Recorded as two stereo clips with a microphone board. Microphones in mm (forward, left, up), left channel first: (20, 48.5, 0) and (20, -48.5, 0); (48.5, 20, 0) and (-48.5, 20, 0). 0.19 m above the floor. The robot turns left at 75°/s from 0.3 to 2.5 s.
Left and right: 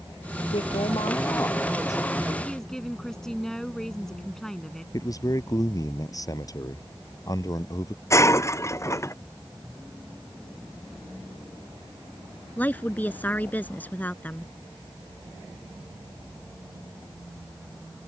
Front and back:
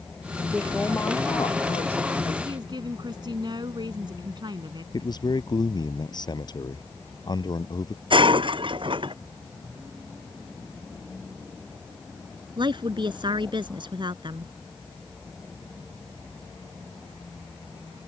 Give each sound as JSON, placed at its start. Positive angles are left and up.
{"t": 0.5, "sound": "a man speaking", "azimuth_deg": 100}
{"t": 2.5, "sound": "a woman speaking", "azimuth_deg": 175}
{"t": 4.9, "sound": "a man speaking", "azimuth_deg": 40}
{"t": 8.1, "sound": "breaking glass", "azimuth_deg": 150}
{"t": 12.6, "sound": "a woman speaking", "azimuth_deg": 160}